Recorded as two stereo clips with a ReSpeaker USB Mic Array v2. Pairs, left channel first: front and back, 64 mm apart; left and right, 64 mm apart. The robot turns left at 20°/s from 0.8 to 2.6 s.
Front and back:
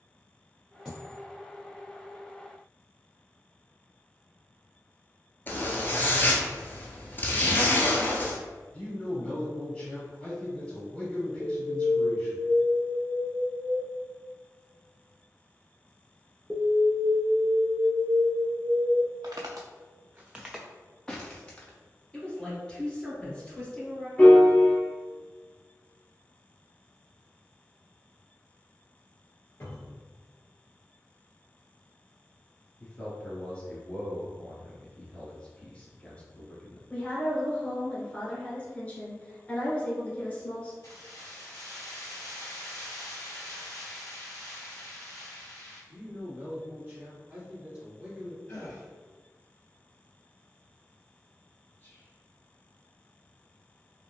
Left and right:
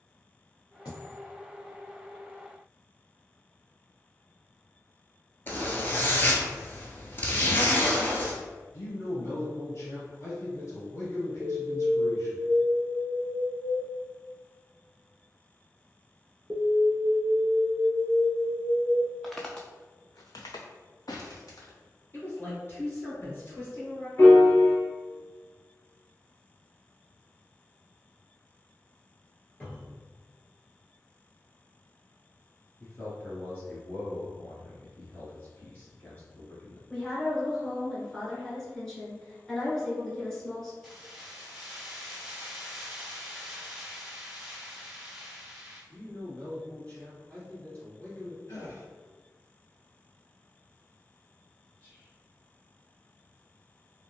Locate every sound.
0.8 s a dropped coin: 95° left, 1.1 m; by 1.2 s 85° left, 1.1 m
5.5 s a zipper: 45° left, 0.7 m
8.7 s a man speaking: 65° left, 1.8 m
11.4 s an alarm: 165° right, 1.5 m
16.5 s an alarm: 155° right, 0.8 m
19.2 s footsteps: straight behind, 0.7 m; by 21.7 s 65° left, 1.2 m
22.1 s a woman speaking: 65° left, 1.7 m
24.2 s a piano: 50° left, 1.6 m
29.6 s a cupboard door: 35° left, 1.6 m
32.8 s a man speaking: 55° left, 1.3 m
36.9 s a woman speaking: 20° left, 1.1 m
40.8 s keys jangling: 5° left, 2.0 m
45.9 s a man speaking: 140° left, 1.6 m
48.5 s a gasp: 55° left, 1.7 m
51.8 s whispering: 35° left, 1.9 m